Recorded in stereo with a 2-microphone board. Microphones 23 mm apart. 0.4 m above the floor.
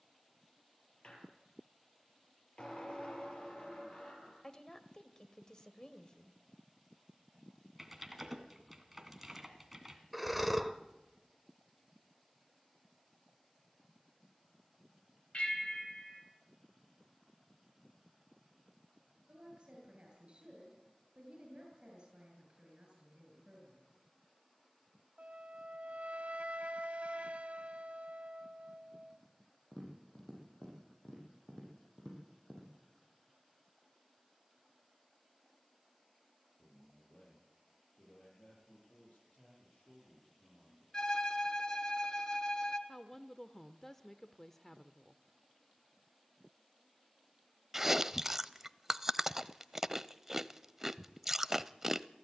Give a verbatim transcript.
I do not think you could disagree with me. Well, I've said perhaps he should, but he did not satisfy my curiosity any further. How one little home does make a place habitable.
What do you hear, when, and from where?
1.0 s a squeak: 45° left (ahead or behind), 6 m
4.4 s a woman speaking: 25° left (ahead or behind), 1.9 m
7.8 s typing on a keyboard: 5° right (ahead or behind), 2 m
10.1 s breathing: 5° right (ahead or behind), 1.1 m
15.3 s a bell: 60° left (ahead or behind), 2.5 m
19.3 s a woman speaking: 40° right (ahead or behind), 8.5 m
25.2 s a flute: 75° right (ahead or behind), 1.1 m
29.7 s tapping: 40° left (ahead or behind), 7 m
36.6 s a man speaking: 75° left (ahead or behind), 9.5 m
40.9 s a violin: 30° left (ahead or behind), 1.8 m
42.9 s a woman speaking: 15° left (ahead or behind), 0.8 m
47.7 s chewing: 20° right (ahead or behind), 0.5 m